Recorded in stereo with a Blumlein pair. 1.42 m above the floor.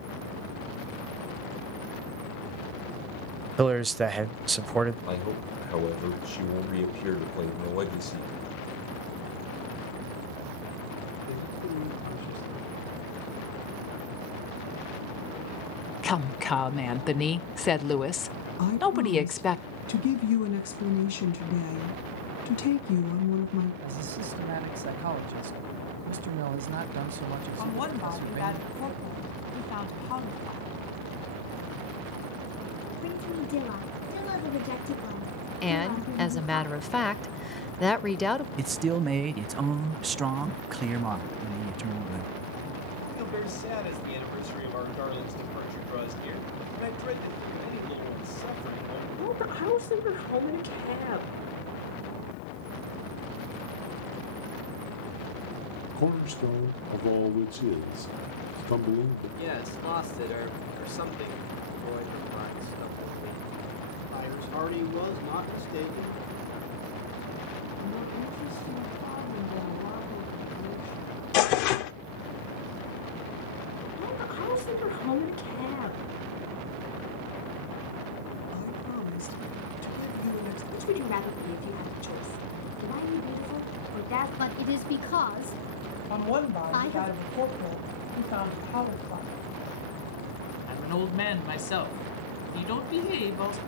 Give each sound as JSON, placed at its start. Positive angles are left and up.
{"t": 3.6, "sound": "a man speaking", "azimuth_deg": -15, "distance_m": 0.6}
{"t": 5.1, "sound": "a man speaking", "azimuth_deg": 50, "distance_m": 0.9}
{"t": 11.3, "sound": "a man speaking", "azimuth_deg": 60, "distance_m": 3.0}
{"t": 16.0, "sound": "a woman speaking", "azimuth_deg": 25, "distance_m": 0.6}
{"t": 18.6, "sound": "a woman speaking", "azimuth_deg": 55, "distance_m": 1.7}
{"t": 23.8, "sound": "a man speaking", "azimuth_deg": -60, "distance_m": 0.8}
{"t": 27.6, "sound": "a woman speaking", "azimuth_deg": 50, "distance_m": 1.3}
{"t": 33.0, "sound": "a woman speaking", "azimuth_deg": 55, "distance_m": 1.7}
{"t": 35.6, "sound": "a woman speaking", "azimuth_deg": 10, "distance_m": 0.5}
{"t": 38.6, "sound": "a man speaking", "azimuth_deg": -20, "distance_m": 0.6}
{"t": 43.0, "sound": "a man speaking", "azimuth_deg": 65, "distance_m": 1.6}
{"t": 49.2, "sound": "a woman speaking", "azimuth_deg": 65, "distance_m": 1.1}
{"t": 56.0, "sound": "a man speaking", "azimuth_deg": 70, "distance_m": 0.8}
{"t": 59.4, "sound": "a man speaking", "azimuth_deg": 60, "distance_m": 1.0}
{"t": 64.1, "sound": "a man speaking", "azimuth_deg": 70, "distance_m": 1.0}
{"t": 67.8, "sound": "a woman speaking", "azimuth_deg": 55, "distance_m": 1.8}
{"t": 71.3, "sound": "tearing paper", "azimuth_deg": 45, "distance_m": 0.6}
{"t": 74.0, "sound": "a woman speaking", "azimuth_deg": 60, "distance_m": 1.9}
{"t": 78.5, "sound": "a woman speaking", "azimuth_deg": 65, "distance_m": 1.7}
{"t": 80.7, "sound": "a woman speaking", "azimuth_deg": 60, "distance_m": 2.5}
{"t": 84.4, "sound": "a woman speaking", "azimuth_deg": 70, "distance_m": 0.8}
{"t": 86.1, "sound": "a woman speaking", "azimuth_deg": 65, "distance_m": 1.6}
{"t": 90.7, "sound": "a woman speaking", "azimuth_deg": 55, "distance_m": 1.7}